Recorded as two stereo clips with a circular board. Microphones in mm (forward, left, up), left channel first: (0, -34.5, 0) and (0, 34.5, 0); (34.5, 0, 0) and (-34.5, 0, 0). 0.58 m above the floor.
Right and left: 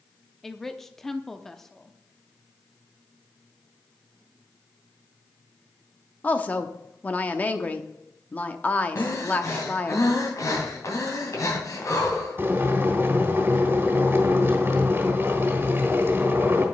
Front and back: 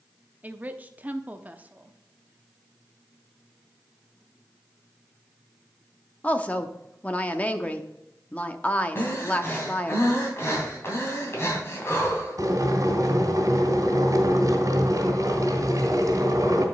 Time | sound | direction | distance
0.4 | a woman speaking | 170° right | 0.6 m
6.2 | a woman speaking | 45° right | 0.7 m
8.9 | breathing | 55° right | 2.5 m
12.4 | boiling | 145° left | 2.5 m